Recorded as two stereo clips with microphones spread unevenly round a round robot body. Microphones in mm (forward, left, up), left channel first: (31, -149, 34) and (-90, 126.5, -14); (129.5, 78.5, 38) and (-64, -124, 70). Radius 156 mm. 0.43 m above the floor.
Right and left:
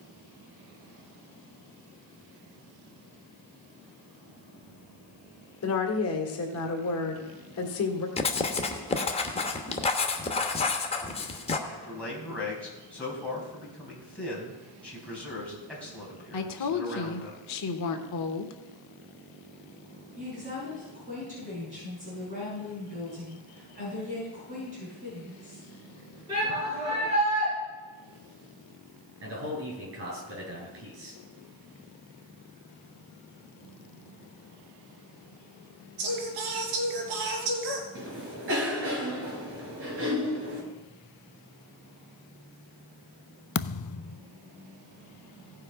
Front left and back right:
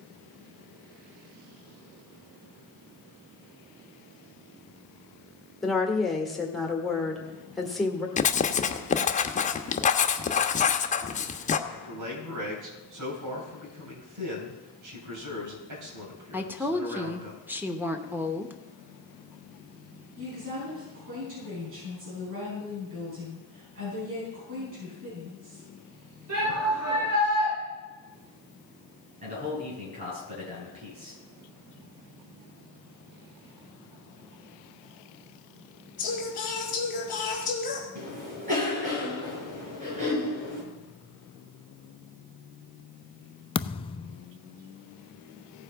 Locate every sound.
5.6 s a woman speaking: 35° right, 1.7 m
8.2 s writing: 5° left, 1.0 m
11.7 s a man speaking: 155° right, 3.5 m
16.3 s a woman speaking: 45° right, 1.0 m
20.2 s a woman speaking: straight behind, 5.5 m
26.3 s a shout: 175° right, 7 m
29.2 s a man speaking: 160° left, 6.5 m
36.0 s singing: 110° left, 3 m
38.0 s a cough: 165° left, 6.5 m
43.5 s a thud: 30° right, 0.6 m